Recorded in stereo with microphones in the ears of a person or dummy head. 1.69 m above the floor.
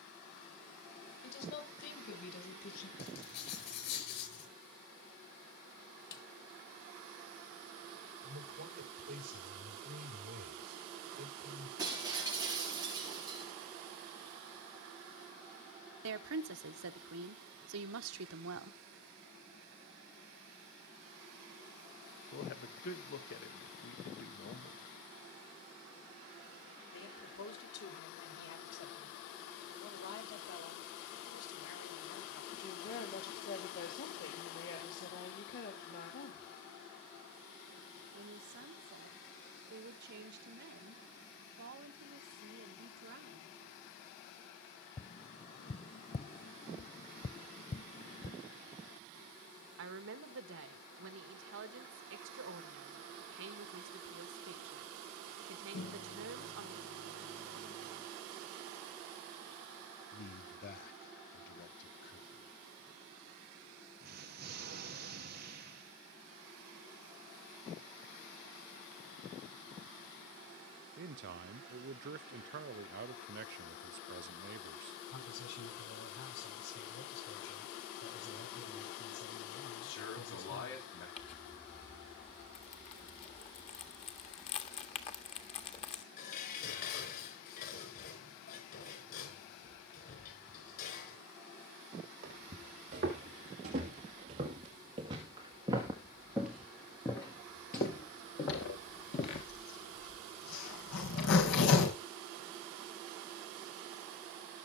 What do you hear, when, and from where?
1.2 s a woman speaking: 60° left (ahead or behind), 6.5 m; by 2.9 s 50° left (ahead or behind), 6.5 m
3.0 s writing: 60° left (ahead or behind), 7 m
6.1 s a snare drum: 20° left (ahead or behind), 0.7 m
8.2 s a man speaking: 45° right (ahead or behind), 6.5 m
11.8 s breaking glass: 20° right (ahead or behind), 5.5 m
16.0 s a woman speaking: 70° right (ahead or behind), 1.3 m
22.3 s a man speaking: 50° left (ahead or behind), 1.5 m
26.9 s a man speaking: 70° left (ahead or behind), 6 m
32.5 s a woman speaking: 60° left (ahead or behind), 3.5 m
38.1 s a woman speaking: 55° right (ahead or behind), 2.5 m
45.0 s tapping: 30° left (ahead or behind), 0.7 m
49.8 s a woman speaking: 65° right (ahead or behind), 1.9 m
55.7 s a microwave: 80° left, 2 m
60.1 s a man speaking: 55° left (ahead or behind), 1.8 m
64.0 s an explosion: 50° right (ahead or behind), 1.5 m
71.0 s a man speaking: 45° right (ahead or behind), 0.5 m
75.1 s a man speaking: 70° left (ahead or behind), 9.5 m
79.8 s a man speaking: 80° left, 9 m
81.2 s crumpling: 35° left (ahead or behind), 1.7 m
86.2 s dishes clattering: 50° left (ahead or behind), 5.5 m
92.2 s footsteps: 35° right (ahead or behind), 3 m; by 99.5 s 35° left (ahead or behind), 2 m
98.5 s a zipper: 75° left (ahead or behind), 6 m